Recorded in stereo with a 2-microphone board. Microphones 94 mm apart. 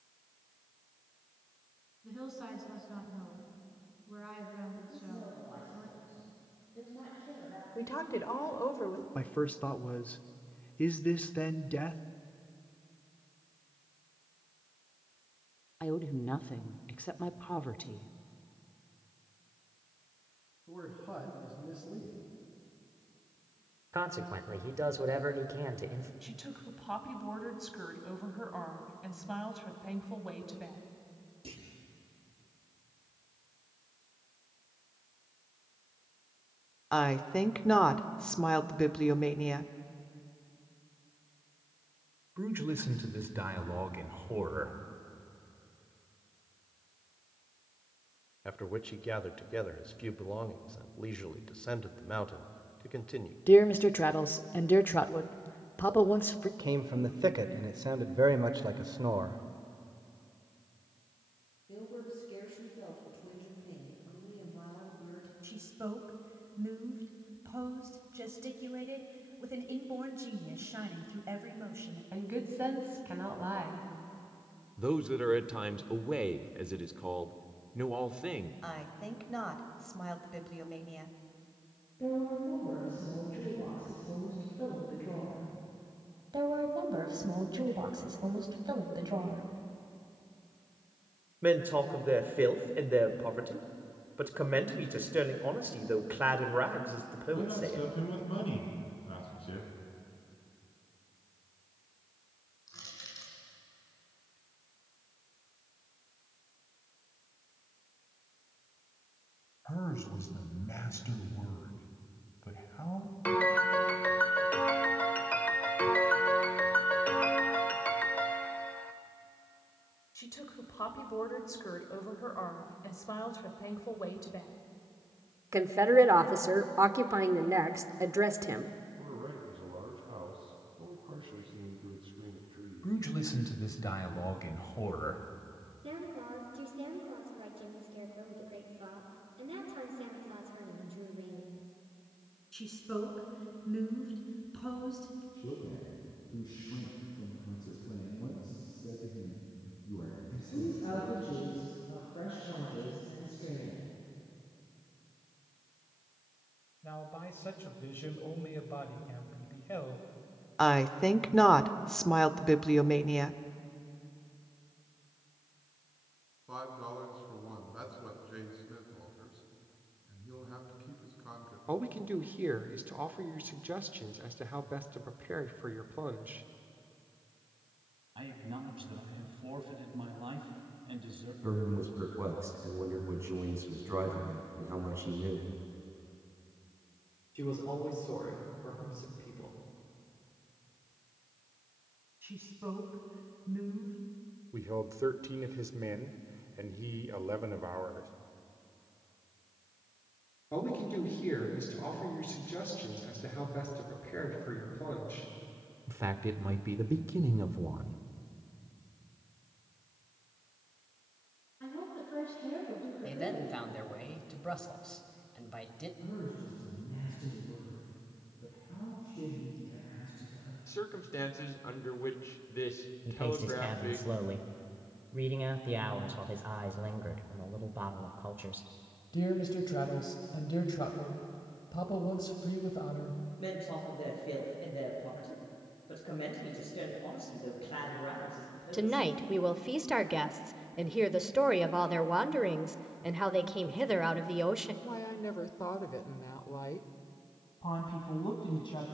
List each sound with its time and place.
2.0 s a woman speaking: 5° right (ahead or behind), 5.5 m
4.9 s a woman speaking: 20° left (ahead or behind), 8.5 m
7.8 s a woman speaking: 35° left (ahead or behind), 1.5 m
9.2 s a man speaking: 15° left (ahead or behind), 0.7 m
15.8 s a woman speaking: 15° left (ahead or behind), 0.7 m
20.7 s a man speaking: 20° left (ahead or behind), 3.5 m
23.9 s a man speaking: 35° right (ahead or behind), 1.5 m
26.2 s a woman speaking: centre (ahead or behind), 3 m
31.4 s a clunk: 80° right, 7 m
36.9 s a woman speaking: 10° left (ahead or behind), 0.8 m
42.4 s a man speaking: 25° right (ahead or behind), 1.6 m
48.5 s a man speaking: 10° left (ahead or behind), 1.0 m
53.5 s a man speaking: 20° left (ahead or behind), 0.7 m
56.6 s a man speaking: 50° right (ahead or behind), 1.1 m
61.7 s a woman speaking: 60° left (ahead or behind), 9 m
65.4 s a woman speaking: 30° right (ahead or behind), 2.5 m
72.1 s a woman speaking: 25° right (ahead or behind), 3 m
74.8 s a man speaking: 10° right (ahead or behind), 0.9 m
78.6 s a woman speaking: 5° left (ahead or behind), 2.5 m
82.0 s a woman speaking: 20° left (ahead or behind), 9 m
86.3 s a woman speaking: 50° right (ahead or behind), 3.5 m
91.4 s a man speaking: 20° right (ahead or behind), 1.6 m
97.3 s a man speaking: 80° left, 4.5 m
102.7 s crushing: 35° left (ahead or behind), 5.5 m
109.7 s a man speaking: 30° left (ahead or behind), 2.5 m
113.2 s a piano: 15° left (ahead or behind), 1.0 m
120.2 s a woman speaking: 35° left (ahead or behind), 2 m
125.5 s a woman speaking: 35° right (ahead or behind), 1.1 m
129.0 s a man speaking: 70° right (ahead or behind), 3.5 m
132.8 s a man speaking: 40° left (ahead or behind), 1.8 m
135.8 s a woman speaking: 75° right (ahead or behind), 6.5 m
142.5 s a woman speaking: centre (ahead or behind), 5 m
145.3 s a man speaking: 45° left (ahead or behind), 4.5 m
150.4 s a woman speaking: 75° left (ahead or behind), 6.5 m
156.8 s a man speaking: 25° left (ahead or behind), 2.5 m
160.6 s a woman speaking: 5° left (ahead or behind), 0.8 m
166.5 s a man speaking: 10° right (ahead or behind), 4.5 m
171.7 s a man speaking: 20° right (ahead or behind), 1.0 m
178.2 s a man speaking: 70° right (ahead or behind), 3.5 m
181.4 s a man speaking: 30° right (ahead or behind), 4 m
187.3 s a man speaking: 35° left (ahead or behind), 8 m
192.2 s a woman speaking: 20° right (ahead or behind), 3 m
194.5 s a man speaking: 35° right (ahead or behind), 1.2 m
200.5 s a man speaking: 25° left (ahead or behind), 6.5 m
205.9 s a man speaking: 30° right (ahead or behind), 1.1 m
211.6 s a woman speaking: 20° left (ahead or behind), 5 m
213.0 s a man speaking: 10° left (ahead or behind), 2.5 m
216.0 s a man speaking: 55° left (ahead or behind), 7.5 m
220.7 s a man speaking: 30° left (ahead or behind), 1.6 m
223.1 s a man speaking: 20° right (ahead or behind), 1.3 m
229.1 s a man speaking: 50° left (ahead or behind), 1.8 m
233.4 s a man speaking: 80° left, 7.5 m
238.7 s a woman speaking: 5° right (ahead or behind), 1.1 m
244.8 s a woman speaking: 35° left (ahead or behind), 1.1 m
247.6 s a woman speaking: 60° left (ahead or behind), 2.5 m